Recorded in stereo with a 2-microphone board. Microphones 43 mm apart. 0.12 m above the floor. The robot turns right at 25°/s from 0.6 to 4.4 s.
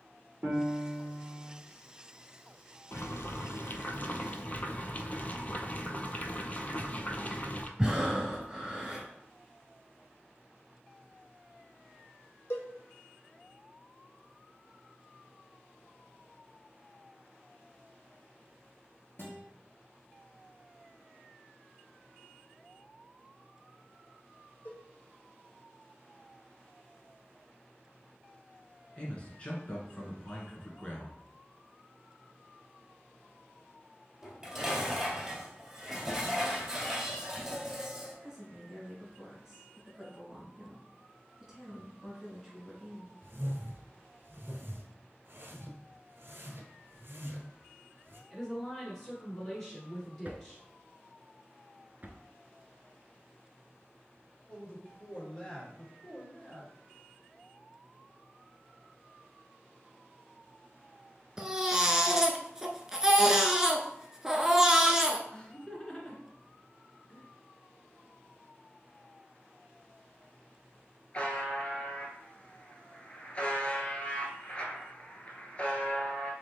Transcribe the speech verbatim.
Amos jumped up from the pine-covered ground. Hasn't been nearly before us at the foot of a long hill, the town or village we were in. It is a line of circumvallation with a ditch. Oh, the poor lad, the poor lad.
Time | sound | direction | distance
0.4 | a piano | 60° right (ahead or behind) | 1.9 m
2.9 | boiling | 105° left | 0.5 m
7.8 | breathing | 15° right (ahead or behind) | 2 m
12.5 | a cowbell | 70° left (ahead or behind) | 0.9 m
19.2 | a guitar | 55° left (ahead or behind) | 1.6 m
24.6 | a cowbell | 45° left (ahead or behind) | 1.6 m
29.0 | a man speaking | 25° left (ahead or behind) | 1.3 m
34.2 | dishes clattering | 10° right (ahead or behind) | 1.7 m
38.2 | a woman speaking | 15° right (ahead or behind) | 1.7 m
43.2 | a whoosh | 60° right (ahead or behind) | 0.9 m
48.3 | a woman speaking | 10° left (ahead or behind) | 1.7 m
50.2 | a drawer | 40° right (ahead or behind) | 0.7 m
54.5 | a man speaking | 20° left (ahead or behind) | 1.9 m
61.4 | a baby crying | 15° right (ahead or behind) | 0.6 m
65.3 | laughter | 20° left (ahead or behind) | 1.3 m
71.1 | a buzzer | 30° left (ahead or behind) | 0.9 m